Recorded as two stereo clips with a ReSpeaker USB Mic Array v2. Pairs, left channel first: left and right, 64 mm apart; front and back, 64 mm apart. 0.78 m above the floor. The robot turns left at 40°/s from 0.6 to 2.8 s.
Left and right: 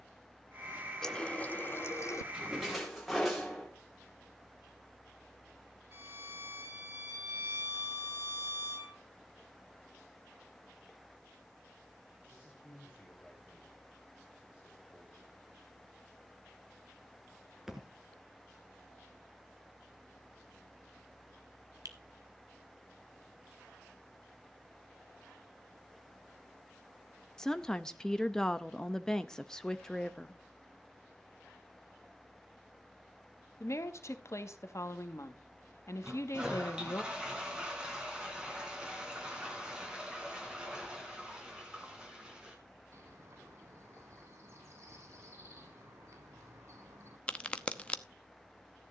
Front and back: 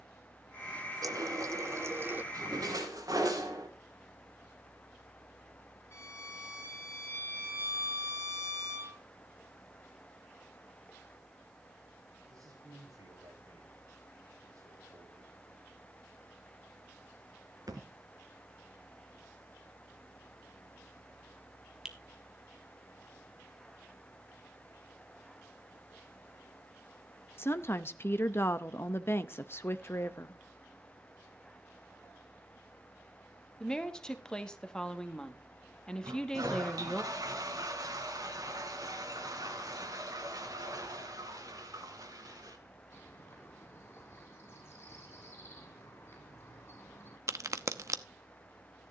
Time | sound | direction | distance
1.0 | a running tap | 170° left | 0.8 m
2.3 | a splash | 160° right | 4 m
5.9 | a violin | 45° right | 3.5 m
12.3 | a man speaking | 170° right | 4.5 m
17.7 | a thud | 175° right | 2 m
21.9 | a finger snap | 100° right | 1.8 m
27.4 | a woman speaking | 15° left | 0.6 m
33.6 | a woman speaking | 75° left | 1.5 m
36.0 | a toilet flushing | 165° right | 3.5 m
42.9 | a bird | 50° right | 6.5 m
47.3 | a crack | 160° left | 0.8 m